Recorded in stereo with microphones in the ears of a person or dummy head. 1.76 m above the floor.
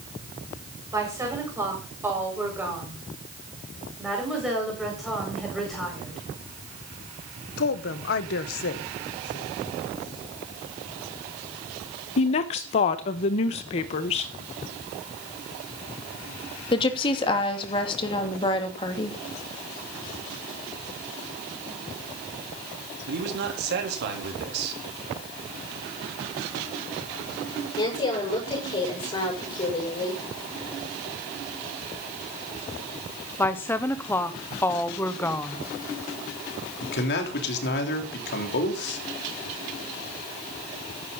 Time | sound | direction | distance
0.9 | a woman speaking | 10° right (ahead or behind) | 7 m
7.6 | a woman speaking | 70° left (ahead or behind) | 1.5 m
12.2 | a woman speaking | 50° left (ahead or behind) | 1.4 m
16.7 | a woman speaking | 35° left (ahead or behind) | 3 m
23.1 | a man speaking | 65° right (ahead or behind) | 3.5 m
27.8 | a woman speaking | 35° left (ahead or behind) | 7.5 m
33.4 | a woman speaking | 20° left (ahead or behind) | 1.2 m
36.8 | a man speaking | 75° left (ahead or behind) | 3.5 m